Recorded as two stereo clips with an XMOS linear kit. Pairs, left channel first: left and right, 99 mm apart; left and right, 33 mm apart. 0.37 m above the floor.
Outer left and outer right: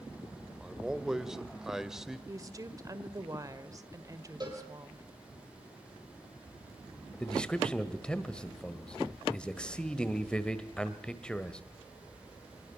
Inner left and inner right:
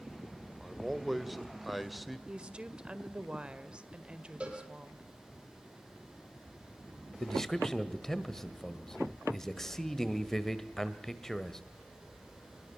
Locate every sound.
0.6 s a man speaking: 5° right (ahead or behind), 1.6 m
2.3 s a woman speaking: 35° right (ahead or behind), 1.6 m
4.4 s a cowbell: 45° right (ahead or behind), 6 m
7.2 s a man speaking: 10° left (ahead or behind), 1.7 m